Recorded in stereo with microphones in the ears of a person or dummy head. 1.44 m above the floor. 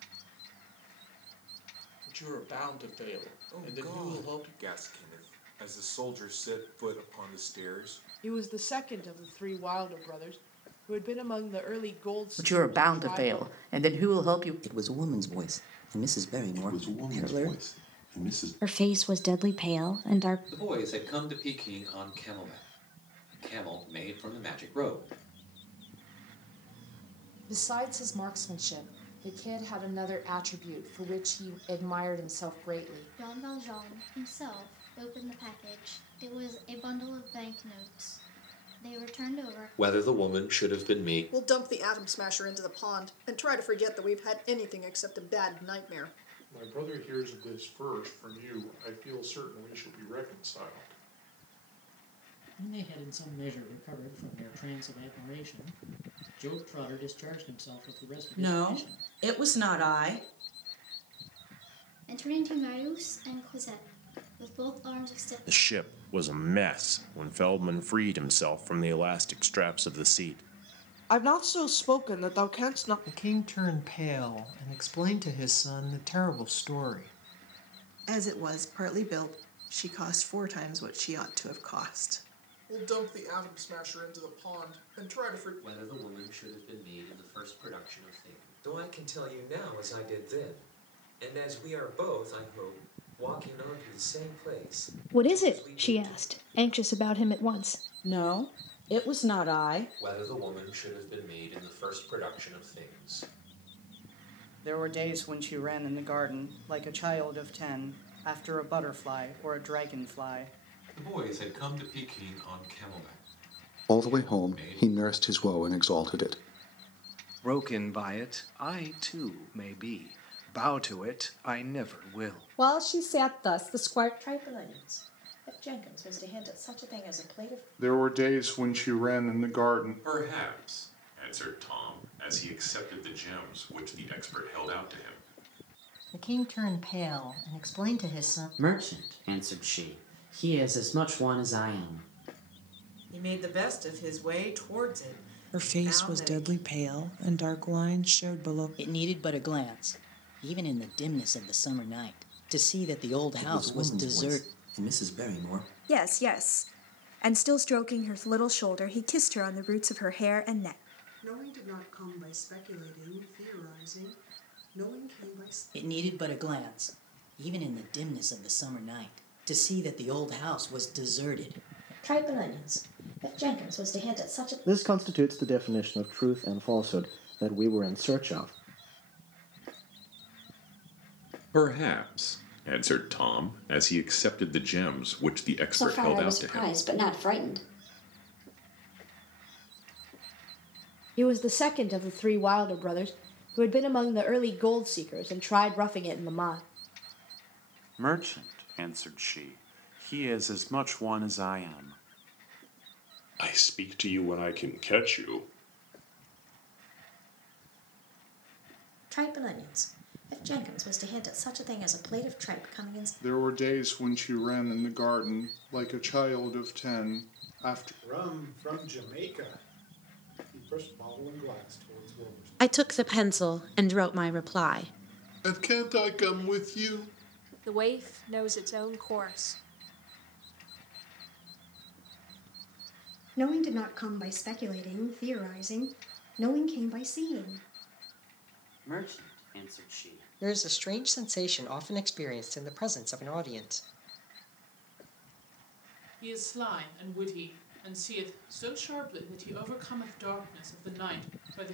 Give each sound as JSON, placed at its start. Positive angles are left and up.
{"t": 2.1, "sound": "a woman speaking", "side_deg": 35, "distance_m": 2.0}
{"t": 3.5, "sound": "a man speaking", "side_deg": -30, "distance_m": 1.8}
{"t": 8.2, "sound": "a woman speaking", "side_deg": 5, "distance_m": 1.3}
{"t": 12.4, "sound": "a woman speaking", "side_deg": -20, "distance_m": 0.8}
{"t": 14.6, "sound": "a man speaking", "side_deg": -25, "distance_m": 1.0}
{"t": 16.6, "sound": "a man speaking", "side_deg": 5, "distance_m": 2.5}
{"t": 18.6, "sound": "a woman speaking", "side_deg": -5, "distance_m": 0.8}
{"t": 20.5, "sound": "a man speaking", "side_deg": 0, "distance_m": 4.0}
{"t": 27.5, "sound": "a woman speaking", "side_deg": -25, "distance_m": 1.5}
{"t": 33.2, "sound": "a woman speaking", "side_deg": -5, "distance_m": 3.0}
{"t": 39.8, "sound": "a man speaking", "side_deg": 50, "distance_m": 1.3}
{"t": 41.3, "sound": "a woman speaking", "side_deg": 80, "distance_m": 0.9}
{"t": 46.5, "sound": "a man speaking", "side_deg": -15, "distance_m": 5.0}
{"t": 52.6, "sound": "a man speaking", "side_deg": 40, "distance_m": 2.5}
{"t": 58.4, "sound": "a woman speaking", "side_deg": -80, "distance_m": 2.0}
{"t": 62.1, "sound": "a woman speaking", "side_deg": -50, "distance_m": 4.0}
{"t": 65.5, "sound": "a man speaking", "side_deg": -55, "distance_m": 0.5}
{"t": 71.1, "sound": "a woman speaking", "side_deg": 35, "distance_m": 0.8}
{"t": 73.1, "sound": "a woman speaking", "side_deg": 45, "distance_m": 0.9}
{"t": 78.1, "sound": "a woman speaking", "side_deg": -60, "distance_m": 1.1}
{"t": 82.7, "sound": "a woman speaking", "side_deg": -80, "distance_m": 3.0}
{"t": 85.6, "sound": "a man speaking", "side_deg": -40, "distance_m": 6.0}
{"t": 88.6, "sound": "a man speaking", "side_deg": -75, "distance_m": 5.0}
{"t": 95.1, "sound": "a woman speaking", "side_deg": 30, "distance_m": 0.5}
{"t": 98.0, "sound": "a woman speaking", "side_deg": 30, "distance_m": 0.7}
{"t": 100.0, "sound": "a man speaking", "side_deg": -35, "distance_m": 6.0}
{"t": 104.6, "sound": "a man speaking", "side_deg": -30, "distance_m": 1.0}
{"t": 111.0, "sound": "a man speaking", "side_deg": 0, "distance_m": 5.5}
{"t": 113.9, "sound": "a man speaking", "side_deg": 25, "distance_m": 0.6}
{"t": 117.4, "sound": "a man speaking", "side_deg": 5, "distance_m": 0.6}
{"t": 122.6, "sound": "a woman speaking", "side_deg": 25, "distance_m": 0.6}
{"t": 124.2, "sound": "a woman speaking", "side_deg": 10, "distance_m": 3.0}
{"t": 127.8, "sound": "a man speaking", "side_deg": -5, "distance_m": 1.1}
{"t": 130.0, "sound": "a man speaking", "side_deg": -85, "distance_m": 5.0}
{"t": 136.1, "sound": "a woman speaking", "side_deg": 10, "distance_m": 1.4}
{"t": 138.6, "sound": "a man speaking", "side_deg": -75, "distance_m": 1.4}
{"t": 143.1, "sound": "a woman speaking", "side_deg": -80, "distance_m": 3.0}
{"t": 145.5, "sound": "a woman speaking", "side_deg": -50, "distance_m": 0.7}
{"t": 148.8, "sound": "a man speaking", "side_deg": 25, "distance_m": 0.6}
{"t": 153.4, "sound": "a man speaking", "side_deg": -75, "distance_m": 2.0}
{"t": 155.9, "sound": "a woman speaking", "side_deg": 65, "distance_m": 0.5}
{"t": 161.2, "sound": "a woman speaking", "side_deg": -85, "distance_m": 5.0}
{"t": 165.7, "sound": "a man speaking", "side_deg": -35, "distance_m": 2.0}
{"t": 172.0, "sound": "a woman speaking", "side_deg": -20, "distance_m": 3.5}
{"t": 174.7, "sound": "a man speaking", "side_deg": -15, "distance_m": 0.6}
{"t": 181.5, "sound": "a man speaking", "side_deg": 50, "distance_m": 0.5}
{"t": 185.7, "sound": "a woman speaking", "side_deg": 25, "distance_m": 2.5}
{"t": 191.2, "sound": "a woman speaking", "side_deg": 10, "distance_m": 0.7}
{"t": 198.0, "sound": "a man speaking", "side_deg": -15, "distance_m": 0.7}
{"t": 203.4, "sound": "a man speaking", "side_deg": 35, "distance_m": 1.3}
{"t": 209.1, "sound": "a woman speaking", "side_deg": -75, "distance_m": 1.9}
{"t": 213.2, "sound": "a man speaking", "side_deg": 45, "distance_m": 1.0}
{"t": 218.0, "sound": "a man speaking", "side_deg": -60, "distance_m": 5.0}
{"t": 222.6, "sound": "a woman speaking", "side_deg": -5, "distance_m": 0.6}
{"t": 225.4, "sound": "a man speaking", "side_deg": 40, "distance_m": 1.4}
{"t": 227.7, "sound": "a woman speaking", "side_deg": -80, "distance_m": 0.9}
{"t": 233.4, "sound": "a woman speaking", "side_deg": -5, "distance_m": 3.0}
{"t": 238.8, "sound": "a man speaking", "side_deg": 15, "distance_m": 3.0}
{"t": 240.4, "sound": "a man speaking", "side_deg": 0, "distance_m": 1.2}
{"t": 246.2, "sound": "a woman speaking", "side_deg": -65, "distance_m": 3.5}